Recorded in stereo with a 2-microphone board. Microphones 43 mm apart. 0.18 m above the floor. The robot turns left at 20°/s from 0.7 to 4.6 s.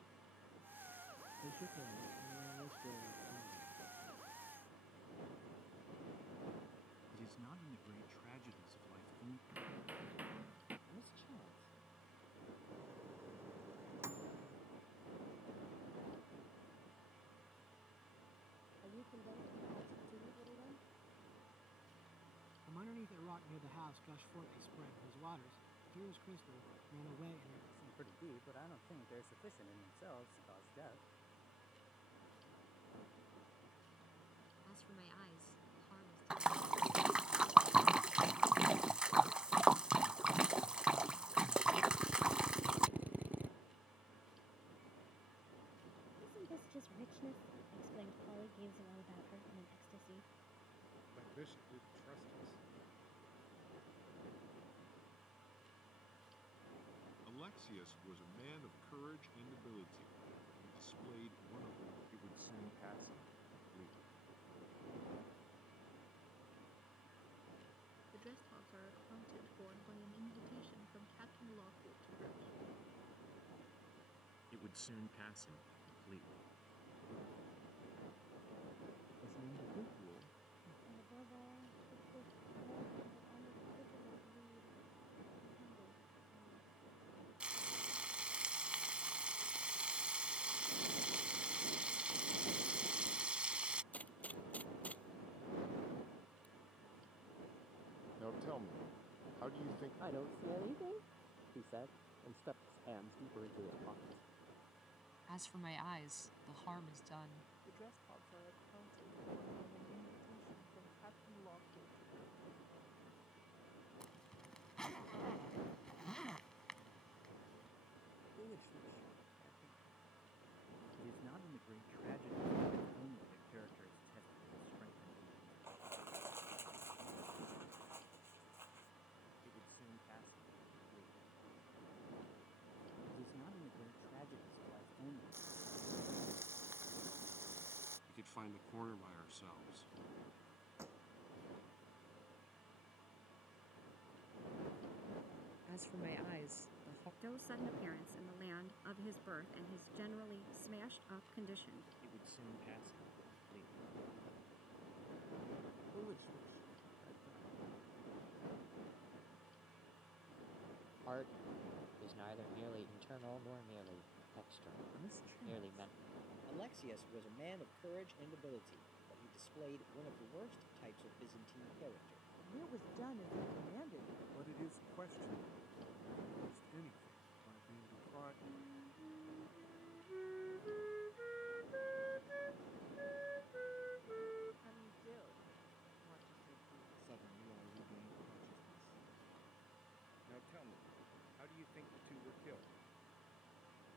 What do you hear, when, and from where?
1.4 s a man speaking: 120° right; by 3.8 s 165° right
7.1 s a man speaking: 10° left (ahead or behind)
9.5 s hammering: 40° right (ahead or behind)
10.9 s a man speaking: 30° left (ahead or behind)
12.7 s a microwave: 70° right (ahead or behind)
18.8 s a woman speaking: 70° right (ahead or behind)
22.7 s a man speaking: 35° right (ahead or behind)
27.7 s a man speaking: 65° left (ahead or behind)
34.6 s a woman speaking: 20° left (ahead or behind)
36.3 s a splash: 20° right (ahead or behind)
41.9 s a drill: 40° right (ahead or behind)
46.2 s a woman speaking: 20° right (ahead or behind)
51.1 s a man speaking: 5° right (ahead or behind)
57.2 s a man speaking: 25° left (ahead or behind)
62.1 s a man speaking: 35° right (ahead or behind)
68.1 s a woman speaking: 30° right (ahead or behind)
74.5 s a man speaking: 10° left (ahead or behind)
79.2 s a man speaking: 75° left (ahead or behind)
80.9 s a woman speaking: 5° left (ahead or behind)
87.4 s frying: 25° right (ahead or behind)
93.9 s a gunshot: 35° left (ahead or behind)
98.2 s a man speaking: 20° right (ahead or behind)
100.0 s a woman speaking: 60° right (ahead or behind)
105.3 s a woman speaking: centre (ahead or behind)
107.7 s a woman speaking: 70° left (ahead or behind)
114.0 s a zipper: 15° left (ahead or behind)
118.4 s a woman speaking: 70° left (ahead or behind)
121.0 s a man speaking: 35° right (ahead or behind)
125.6 s crushing: 75° right (ahead or behind)
129.4 s a man speaking: 35° left (ahead or behind)
133.1 s a man speaking: 65° left (ahead or behind)
135.3 s frying: 60° right (ahead or behind)
138.1 s a man speaking: centre (ahead or behind)
140.8 s a pop: 75° right (ahead or behind)
145.7 s a woman speaking: 60° right (ahead or behind)
147.2 s a woman speaking: 50° right (ahead or behind)
152.0 s a man speaking: 30° right (ahead or behind)
155.9 s a woman speaking: 70° right (ahead or behind)
161.1 s a man speaking: 30° right (ahead or behind)
164.9 s a man speaking: 50° right (ahead or behind)
166.5 s a man speaking: 10° left (ahead or behind)
172.4 s a woman speaking: 75° left (ahead or behind)
174.3 s a man speaking: 80° left
178.4 s a flute: 10° right (ahead or behind)
184.6 s a woman speaking: 10° right (ahead or behind)
187.0 s a man speaking: 70° right (ahead or behind)
190.3 s a man speaking: 35° right (ahead or behind)